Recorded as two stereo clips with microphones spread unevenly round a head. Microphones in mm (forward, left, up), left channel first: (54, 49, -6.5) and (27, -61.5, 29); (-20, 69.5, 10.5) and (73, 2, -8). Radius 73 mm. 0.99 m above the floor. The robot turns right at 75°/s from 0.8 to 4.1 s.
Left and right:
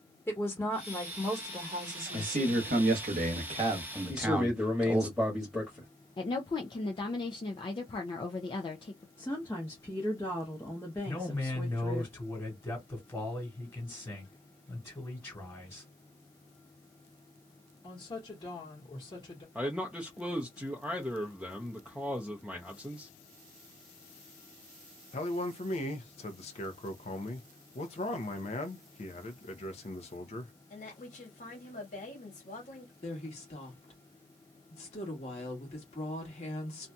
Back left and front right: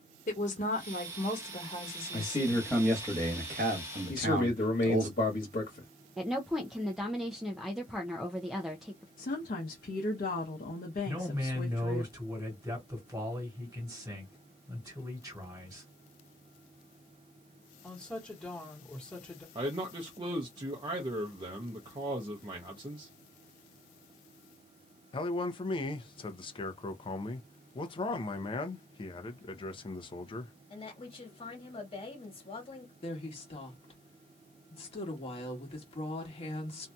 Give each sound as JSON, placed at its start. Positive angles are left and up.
{"t": 0.3, "sound": "a woman speaking", "azimuth_deg": 135, "distance_m": 1.4}
{"t": 2.1, "sound": "a man speaking", "azimuth_deg": -170, "distance_m": 1.1}
{"t": 4.1, "sound": "a man speaking", "azimuth_deg": 160, "distance_m": 1.2}
{"t": 6.2, "sound": "a woman speaking", "azimuth_deg": 45, "distance_m": 0.5}
{"t": 9.2, "sound": "a woman speaking", "azimuth_deg": 145, "distance_m": 0.8}
{"t": 11.1, "sound": "a man speaking", "azimuth_deg": 25, "distance_m": 1.7}
{"t": 17.8, "sound": "a woman speaking", "azimuth_deg": 55, "distance_m": 1.2}
{"t": 19.6, "sound": "a man speaking", "azimuth_deg": -10, "distance_m": 0.7}
{"t": 25.1, "sound": "a man speaking", "azimuth_deg": 95, "distance_m": 0.6}
{"t": 30.7, "sound": "a woman speaking", "azimuth_deg": 100, "distance_m": 1.5}
{"t": 33.0, "sound": "a woman speaking", "azimuth_deg": 105, "distance_m": 1.3}